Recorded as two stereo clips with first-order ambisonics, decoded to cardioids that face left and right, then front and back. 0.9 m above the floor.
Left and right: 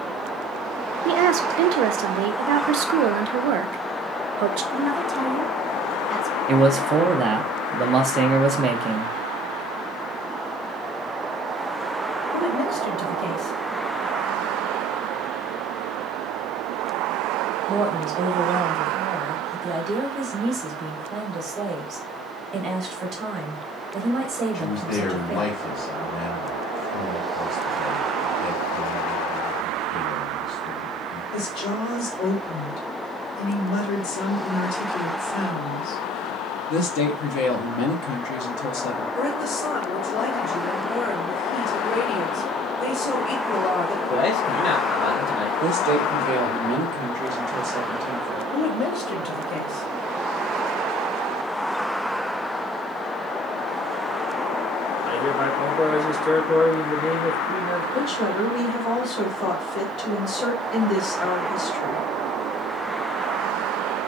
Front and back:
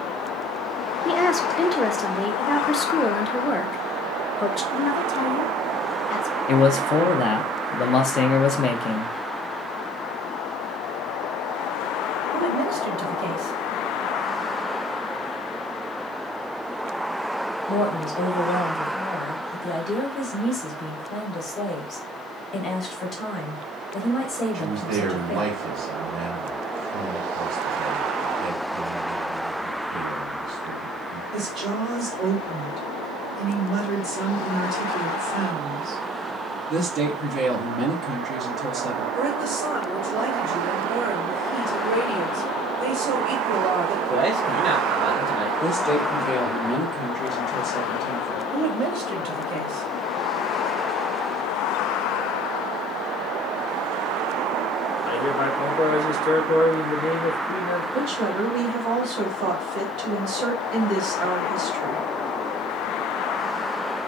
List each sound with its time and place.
1.1 s a woman speaking: 75° right, 0.6 m
4.7 s a woman speaking: 5° left, 0.7 m
6.5 s a man speaking: 30° right, 0.5 m
12.3 s a woman speaking: 145° left, 1.5 m
17.7 s a woman speaking: 45° right, 1.1 m
24.5 s a man speaking: 140° left, 1.5 m
31.3 s a woman speaking: 105° left, 1.9 m
36.7 s a woman speaking: 105° left, 1.0 m
39.1 s a woman speaking: 150° left, 1.2 m
44.1 s a man speaking: 120° left, 1.3 m
45.6 s a woman speaking: 65° right, 0.9 m
48.5 s a woman speaking: 140° left, 1.7 m
55.1 s a man speaking: 30° left, 0.9 m
57.9 s a woman speaking: 145° left, 1.9 m